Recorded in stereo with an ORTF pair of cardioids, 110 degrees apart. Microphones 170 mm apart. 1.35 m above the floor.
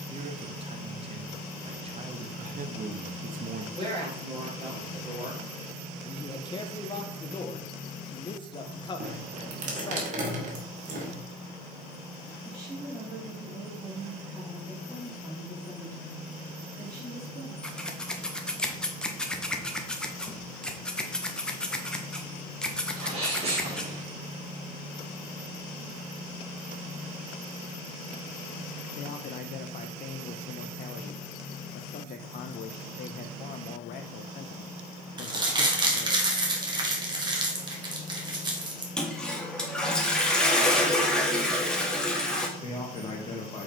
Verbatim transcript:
We're asking to lock the door. You have carefully locked the door. You move stuff to cover it. She remembered that the old woman had a different time to visit, and she was born. They often identify things with immortality, a subject on which they had far more rational thinking than the They often identify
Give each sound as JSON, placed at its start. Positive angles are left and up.
{"t": 0.1, "sound": "a man speaking", "azimuth_deg": -35, "distance_m": 1.5}
{"t": 2.4, "sound": "a man speaking", "azimuth_deg": -55, "distance_m": 1.5}
{"t": 3.8, "sound": "a woman speaking", "azimuth_deg": -35, "distance_m": 5.0}
{"t": 6.0, "sound": "a man speaking", "azimuth_deg": 30, "distance_m": 1.5}
{"t": 9.0, "sound": "dripping", "azimuth_deg": -50, "distance_m": 2.5}
{"t": 12.4, "sound": "a woman speaking", "azimuth_deg": -15, "distance_m": 4.0}
{"t": 17.6, "sound": "scissors", "azimuth_deg": 5, "distance_m": 1.3}
{"t": 22.9, "sound": "a sneeze", "azimuth_deg": -40, "distance_m": 4.0}
{"t": 28.9, "sound": "a man speaking", "azimuth_deg": 55, "distance_m": 0.7}
{"t": 35.2, "sound": "crumpling", "azimuth_deg": -25, "distance_m": 2.5}
{"t": 39.0, "sound": "a toilet flushing", "azimuth_deg": 5, "distance_m": 1.8}
{"t": 42.6, "sound": "a man speaking", "azimuth_deg": 35, "distance_m": 1.7}